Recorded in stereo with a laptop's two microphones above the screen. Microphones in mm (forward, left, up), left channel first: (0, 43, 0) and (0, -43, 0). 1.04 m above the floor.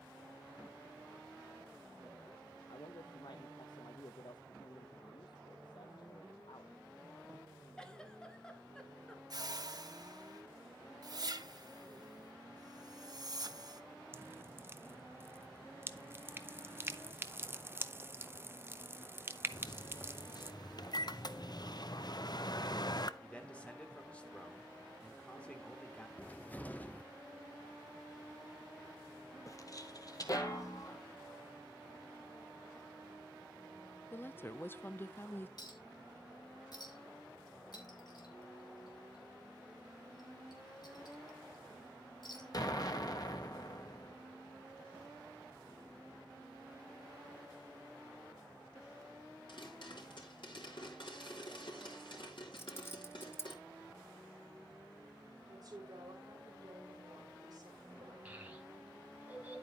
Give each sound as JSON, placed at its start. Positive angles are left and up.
{"t": 2.7, "sound": "a man speaking", "side_deg": 60, "distance_m": 0.7}
{"t": 7.8, "sound": "a giggle", "side_deg": 10, "distance_m": 2.0}
{"t": 9.3, "sound": "a whoosh", "side_deg": -50, "distance_m": 1.0}
{"t": 14.1, "sound": "dripping", "side_deg": -30, "distance_m": 0.8}
{"t": 19.5, "sound": "a microwave", "side_deg": 55, "distance_m": 0.6}
{"t": 23.2, "sound": "a man speaking", "side_deg": 15, "distance_m": 2.5}
{"t": 26.2, "sound": "a cupboard door", "side_deg": 20, "distance_m": 0.6}
{"t": 29.5, "sound": "footsteps", "side_deg": 40, "distance_m": 1.3}
{"t": 34.1, "sound": "a woman speaking", "side_deg": 25, "distance_m": 0.5}
{"t": 35.6, "sound": "a clink", "side_deg": 50, "distance_m": 3.0}
{"t": 42.5, "sound": "an explosion", "side_deg": 50, "distance_m": 1.3}
{"t": 49.5, "sound": "a pop", "side_deg": 70, "distance_m": 3.0}
{"t": 52.6, "sound": "keys jangling", "side_deg": 30, "distance_m": 0.7}
{"t": 55.5, "sound": "a woman speaking", "side_deg": -50, "distance_m": 4.5}
{"t": 58.2, "sound": "a child speaking", "side_deg": -20, "distance_m": 4.0}